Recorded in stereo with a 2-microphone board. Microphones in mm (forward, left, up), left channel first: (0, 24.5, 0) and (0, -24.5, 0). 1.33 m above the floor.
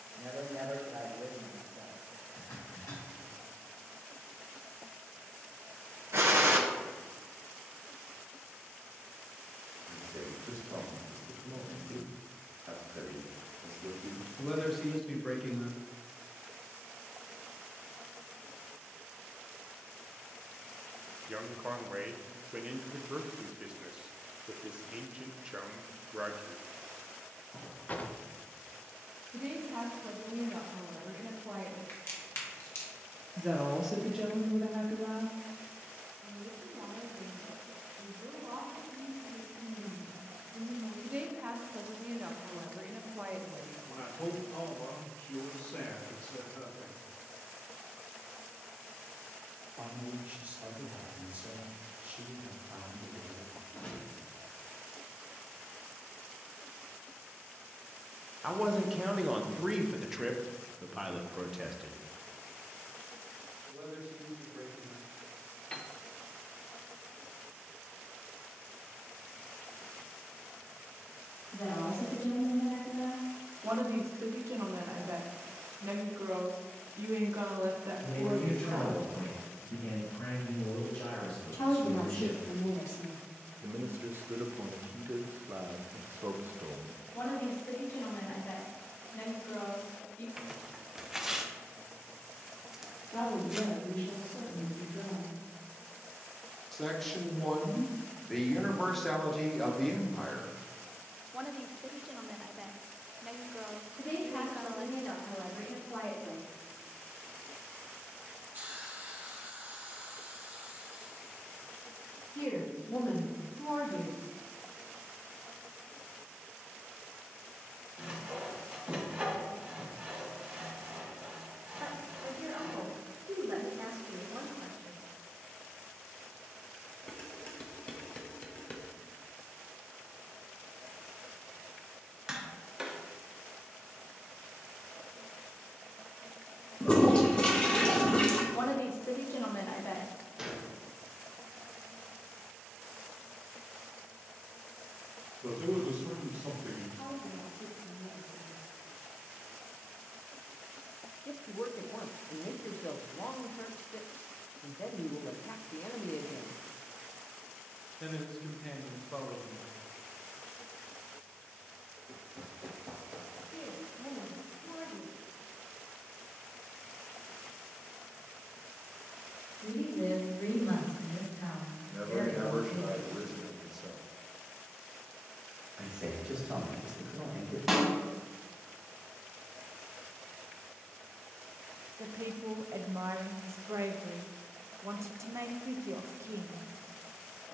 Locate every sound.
0.2 s a man speaking: 70° right (ahead or behind), 1.1 m
2.4 s a zipper: 85° left, 1.9 m
6.1 s a gunshot: 60° right (ahead or behind), 0.9 m
9.9 s a man speaking: 70° right (ahead or behind), 1.4 m
14.4 s a man speaking: centre (ahead or behind), 0.9 m
21.3 s a man speaking: 25° right (ahead or behind), 0.6 m
27.5 s a drawer: 40° left (ahead or behind), 0.5 m
29.3 s a woman speaking: 20° right (ahead or behind), 0.8 m
31.9 s a crack: 65° left (ahead or behind), 1.3 m
33.4 s a woman speaking: 10° right (ahead or behind), 0.6 m
36.2 s a woman speaking: 80° right, 1.8 m
41.0 s a woman speaking: 30° right (ahead or behind), 0.8 m
43.9 s a man speaking: 50° left (ahead or behind), 1.6 m
49.8 s a man speaking: 35° right (ahead or behind), 1.2 m
53.7 s a whoosh: 50° left (ahead or behind), 2.5 m
58.4 s a man speaking: 10° right (ahead or behind), 0.7 m
63.7 s a man speaking: 55° right (ahead or behind), 1.7 m
65.7 s a piano: 15° left (ahead or behind), 0.6 m
71.5 s a woman speaking: 65° left (ahead or behind), 3 m
73.6 s a woman speaking: 70° right (ahead or behind), 0.9 m
78.0 s a man speaking: 80° left, 1.4 m
81.5 s a woman speaking: 75° left (ahead or behind), 1.5 m
83.6 s a man speaking: 50° right (ahead or behind), 0.6 m
87.1 s a woman speaking: 65° left (ahead or behind), 2.5 m
90.4 s tearing paper: 10° right (ahead or behind), 0.6 m
93.1 s a woman speaking: 60° left (ahead or behind), 3 m
96.7 s a man speaking: 5° left (ahead or behind), 1.1 m
101.3 s a woman speaking: 10° right (ahead or behind), 0.6 m
104.0 s a woman speaking: 40° left (ahead or behind), 2.5 m
108.5 s a hiss: 45° right (ahead or behind), 1.9 m
112.3 s a woman speaking: 85° left, 2 m
118.0 s sawing: 25° right (ahead or behind), 1.3 m
121.8 s a woman speaking: 75° right (ahead or behind), 1.5 m
127.1 s dishes clattering: 30° left (ahead or behind), 0.8 m
132.3 s tapping: 15° right (ahead or behind), 1.0 m
136.8 s a toilet flushing: 20° left (ahead or behind), 1.0 m
138.5 s a woman speaking: 55° left (ahead or behind), 0.9 m
140.4 s a gunshot: 10° right (ahead or behind), 0.8 m
145.4 s a man speaking: 45° right (ahead or behind), 1.2 m
146.9 s a woman speaking: 70° left (ahead or behind), 1.1 m
151.2 s a woman speaking: 40° left (ahead or behind), 0.6 m
158.0 s a man speaking: 5° left (ahead or behind), 0.7 m
162.1 s running footsteps: 5° left (ahead or behind), 1.7 m; by 163.4 s 20° right (ahead or behind), 1.5 m
163.5 s a woman speaking: 20° left (ahead or behind), 0.9 m
169.6 s a woman speaking: 85° left, 2.5 m
171.9 s a man speaking: 5° right (ahead or behind), 0.9 m
175.8 s a man speaking: 25° right (ahead or behind), 1.6 m
177.7 s a snare drum: 5° right (ahead or behind), 1.4 m
182.0 s a woman speaking: 65° right (ahead or behind), 0.6 m